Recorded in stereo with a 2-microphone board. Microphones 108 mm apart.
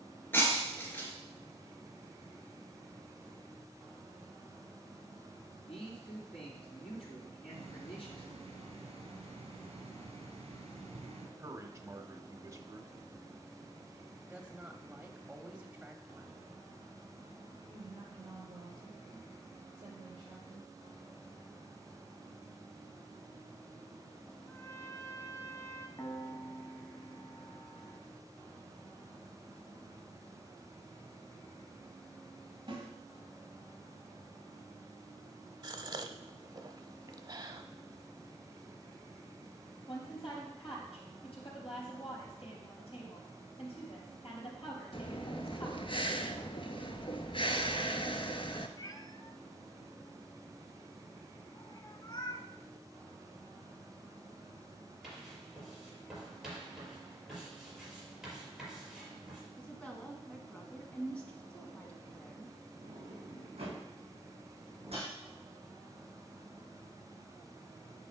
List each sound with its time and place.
0.3 s breaking glass: 20° left (ahead or behind), 2.5 m
5.7 s a man speaking: 60° left (ahead or behind), 3 m
7.5 s a hiss: 65° right (ahead or behind), 2.5 m
11.4 s a man speaking: 30° right (ahead or behind), 1.0 m
14.3 s a woman speaking: 15° right (ahead or behind), 1.1 m
17.7 s a woman speaking: 45° right (ahead or behind), 5 m
24.5 s a trumpet: 25° left (ahead or behind), 0.9 m
26.0 s a piano: 35° left (ahead or behind), 0.8 m
32.7 s a snare drum: 50° right (ahead or behind), 1.8 m
35.6 s a gasp: 40° right (ahead or behind), 0.6 m
39.9 s a woman speaking: 55° left (ahead or behind), 4.5 m
44.9 s breathing: 55° left (ahead or behind), 0.8 m
48.8 s a cat meowing: 40° left (ahead or behind), 0.8 m
55.0 s writing: 5° right (ahead or behind), 4.5 m
59.6 s a woman speaking: 10° left (ahead or behind), 1.8 m
62.8 s a sliding door: 65° right (ahead or behind), 4.5 m
64.8 s a whoosh: 65° right (ahead or behind), 5 m